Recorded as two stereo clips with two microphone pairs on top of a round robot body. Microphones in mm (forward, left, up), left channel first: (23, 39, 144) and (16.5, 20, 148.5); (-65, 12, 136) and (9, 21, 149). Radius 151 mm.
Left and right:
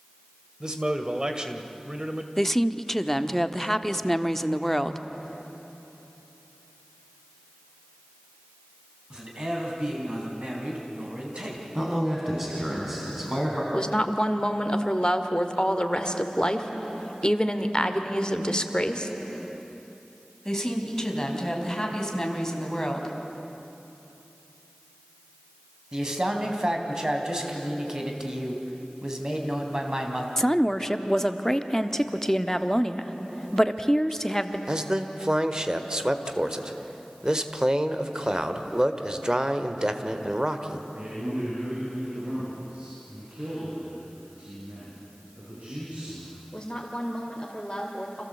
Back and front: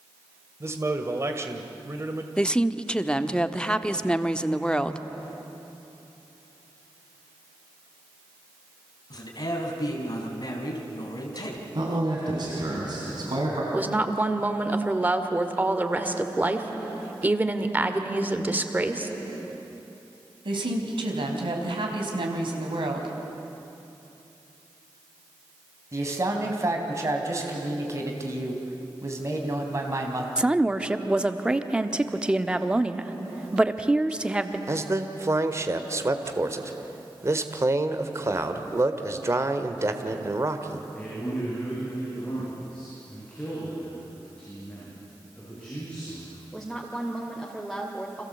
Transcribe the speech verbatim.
This mode of election rendered a... They seemed each of them to have the happiest memories in the world. With an air of being neither married nor entailed. Not long after this occurrence, Squire Harper... Was not one moment of her love worth all the rest of life, even in the agonies of disgrace? They seemed each of them to have the happiest memories in the world. The astounding fact which I have just communicated to you was made known by my mother. Sun worship was of great antiquity in Babylonia, but appears to have been... As the flying ship swept towards it, this plain of cloud looked as dry, indefinite, and rocky. Was not one moment of her love worth all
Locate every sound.
0.6 s a man speaking: 50° right, 2 m
2.4 s a woman speaking: 125° left, 1.3 m
9.1 s a man speaking: 145° right, 5 m
11.8 s a man speaking: 25° right, 4.5 m
13.7 s a woman speaking: 80° left, 2 m
20.4 s a woman speaking: 10° left, 4 m
25.9 s a man speaking: 45° right, 3.5 m
30.4 s a woman speaking: 90° left, 1.5 m
34.7 s a man speaking: 45° right, 1.6 m
40.9 s a man speaking: 95° right, 9.5 m
46.5 s a woman speaking: 105° left, 2.5 m